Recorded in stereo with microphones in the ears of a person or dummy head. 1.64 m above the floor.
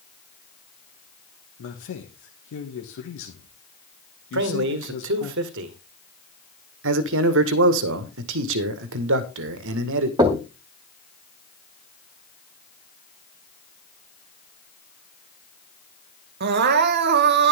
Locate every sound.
1.6 s a man speaking: 65° left (ahead or behind), 1.9 m
4.3 s a man speaking: 75° right (ahead or behind), 1.5 m
6.8 s a man speaking: 75° right (ahead or behind), 1.6 m
10.2 s knocking: 25° right (ahead or behind), 2 m
16.4 s crying: 60° right (ahead or behind), 1.0 m